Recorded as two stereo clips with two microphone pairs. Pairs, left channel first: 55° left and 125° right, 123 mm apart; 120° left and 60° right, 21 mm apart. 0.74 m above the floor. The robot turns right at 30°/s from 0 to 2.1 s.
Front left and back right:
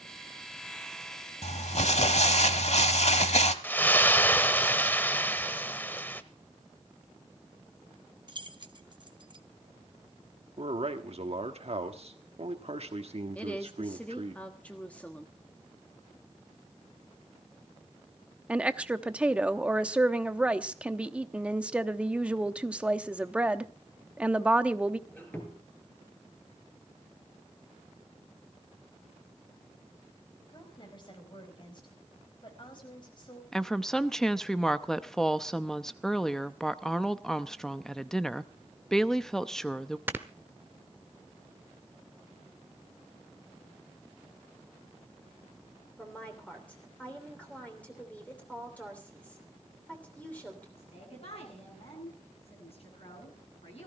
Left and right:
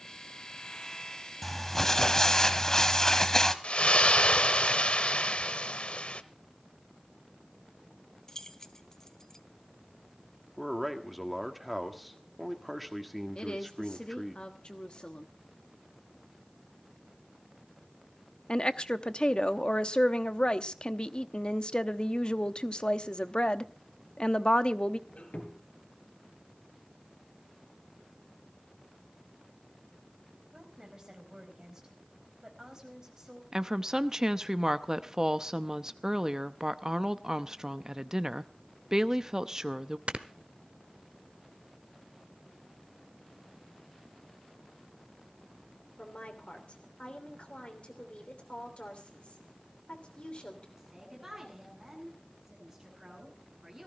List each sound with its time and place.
1.4 s crumpling: 45° left, 1.0 m; by 3.5 s 65° left, 1.0 m
3.6 s a splash: 125° left, 0.8 m
8.3 s keys jangling: 175° right, 0.8 m
10.6 s a man speaking: 145° right, 1.5 m
13.3 s a woman speaking: 130° left, 1.3 m
18.5 s a woman speaking: 155° left, 0.8 m
25.1 s a squeak: 130° left, 3 m
30.5 s a woman speaking: 5° left, 4.5 m
33.5 s a woman speaking: 25° right, 0.7 m
40.1 s snoring: 50° right, 1.0 m
46.0 s a woman speaking: 130° left, 3 m
50.8 s a woman speaking: 20° left, 9.5 m